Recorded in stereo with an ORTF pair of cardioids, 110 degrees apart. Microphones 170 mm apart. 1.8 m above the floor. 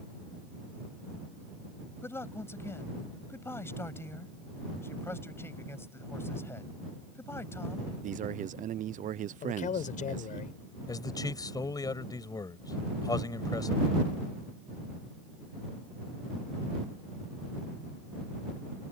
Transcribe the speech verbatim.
Good luck once again. Goodbye, Stardeer. She pressed her cheek against the horse's head. Goodbye, Tom. These are his enemies or his friends. Kellen's a January. As the chief slowly uttered these words, pausing impressively.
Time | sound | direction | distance
2.0 | a man speaking | 15° left | ?
8.0 | a man speaking | 50° right | ?
9.4 | a man speaking | 50° left | ?
10.9 | a man speaking | 20° left | ?